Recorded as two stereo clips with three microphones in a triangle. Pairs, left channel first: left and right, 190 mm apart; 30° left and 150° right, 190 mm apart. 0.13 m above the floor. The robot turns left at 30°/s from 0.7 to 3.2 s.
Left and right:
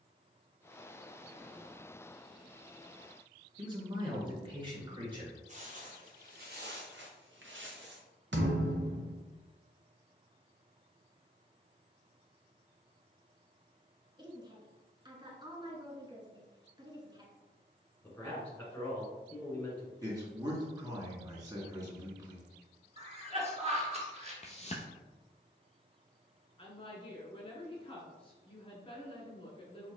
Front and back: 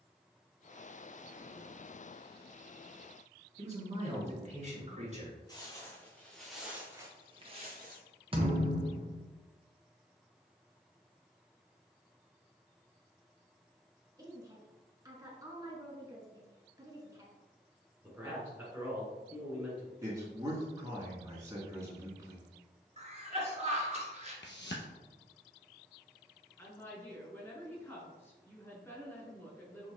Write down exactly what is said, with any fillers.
He was a mild and patient creature. It isn't heavy. I thought all my worldly goods did, but it isn't heavy. But perhaps, after all, it only meant to. It's worth trying, I said resolutely. And my dear, whenever he comes, you had better let him look at little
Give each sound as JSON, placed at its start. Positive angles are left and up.
{"t": 3.6, "sound": "a man speaking", "azimuth_deg": -140, "distance_m": 1.7}
{"t": 5.5, "sound": "footsteps", "azimuth_deg": -40, "distance_m": 2.0}
{"t": 8.3, "sound": "a thud", "azimuth_deg": -90, "distance_m": 1.1}
{"t": 14.2, "sound": "a woman speaking", "azimuth_deg": -110, "distance_m": 1.1}
{"t": 18.0, "sound": "a man speaking", "azimuth_deg": 150, "distance_m": 1.3}
{"t": 20.0, "sound": "a man speaking", "azimuth_deg": -115, "distance_m": 1.5}
{"t": 23.0, "sound": "a cough", "azimuth_deg": -120, "distance_m": 1.6}
{"t": 24.4, "sound": "a whoosh", "azimuth_deg": 40, "distance_m": 0.7}
{"t": 26.6, "sound": "a woman speaking", "azimuth_deg": 95, "distance_m": 1.2}